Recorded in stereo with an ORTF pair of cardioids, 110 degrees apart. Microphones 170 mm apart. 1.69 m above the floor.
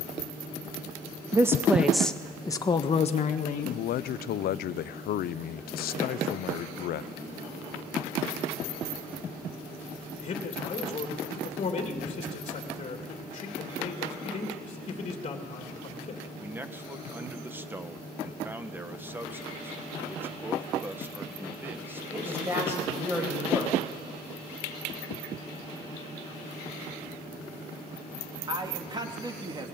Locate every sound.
1.3 s a woman speaking: 20° right, 1.8 m; by 3.9 s 60° left, 2.0 m
3.7 s a man speaking: 65° left, 0.8 m
10.2 s a man speaking: 35° left, 3 m
16.4 s a man speaking: 10° right, 1.5 m
22.1 s a man speaking: 15° right, 9 m
28.5 s a man speaking: 25° right, 2.5 m